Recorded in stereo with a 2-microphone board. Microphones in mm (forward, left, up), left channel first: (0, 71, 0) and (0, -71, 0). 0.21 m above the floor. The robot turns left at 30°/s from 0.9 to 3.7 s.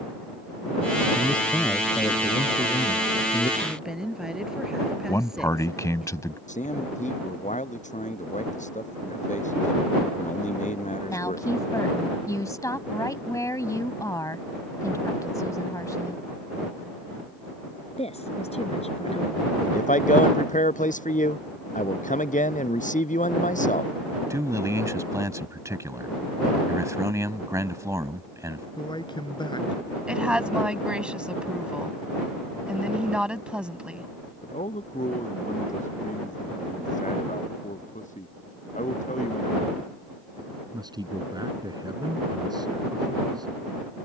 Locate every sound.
1.1 s a man speaking: 175° left; by 3.5 s 105° left
3.6 s a woman speaking: centre (ahead or behind); by 6.1 s 5° right (ahead or behind)
5.1 s a man speaking: 25° left (ahead or behind)
6.5 s a man speaking: 65° left (ahead or behind)
11.1 s a woman speaking: 25° left (ahead or behind)
18.0 s a woman speaking: 50° left (ahead or behind)
19.6 s a man speaking: 70° left (ahead or behind)
24.3 s a man speaking: 25° right (ahead or behind)
28.8 s a man speaking: 35° left (ahead or behind)
30.1 s a woman speaking: 10° right (ahead or behind)
34.4 s a man speaking: 70° left (ahead or behind)
40.7 s a man speaking: 30° right (ahead or behind)